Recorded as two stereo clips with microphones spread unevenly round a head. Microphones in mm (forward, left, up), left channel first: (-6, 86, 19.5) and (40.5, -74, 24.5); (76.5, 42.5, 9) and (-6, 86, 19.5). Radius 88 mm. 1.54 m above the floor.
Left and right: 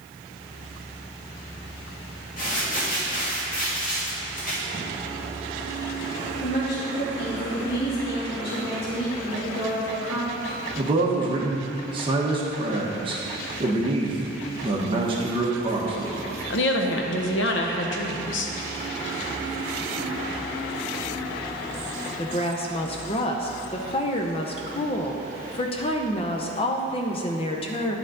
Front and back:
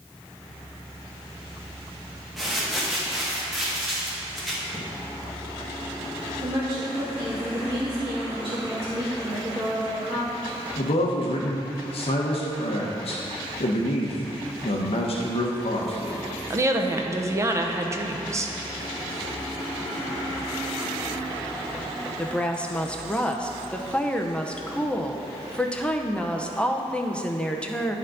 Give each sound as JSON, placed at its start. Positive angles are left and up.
{"t": 2.4, "sound": "crumpling", "azimuth_deg": 65, "distance_m": 2.0}
{"t": 6.4, "sound": "a woman speaking", "azimuth_deg": 115, "distance_m": 2.0}
{"t": 10.8, "sound": "a man speaking", "azimuth_deg": -15, "distance_m": 1.2}
{"t": 16.5, "sound": "a woman speaking", "azimuth_deg": 100, "distance_m": 0.8}
{"t": 22.2, "sound": "a woman speaking", "azimuth_deg": 55, "distance_m": 0.7}